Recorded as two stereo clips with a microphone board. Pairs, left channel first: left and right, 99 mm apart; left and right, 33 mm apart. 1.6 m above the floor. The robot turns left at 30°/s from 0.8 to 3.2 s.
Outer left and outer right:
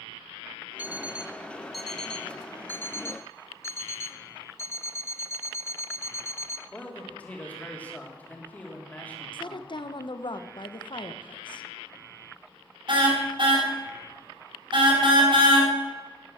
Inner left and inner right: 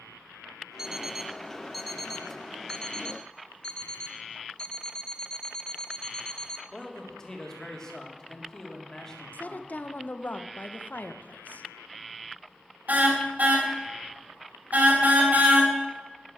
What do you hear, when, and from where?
0.8 s an alarm clock: 155° right, 0.8 m; by 6.6 s 135° left, 0.8 m
6.7 s a man speaking: 15° left (ahead or behind), 3 m
9.3 s a woman speaking: 55° left (ahead or behind), 1.2 m
12.9 s a car horn: 55° right (ahead or behind), 3.5 m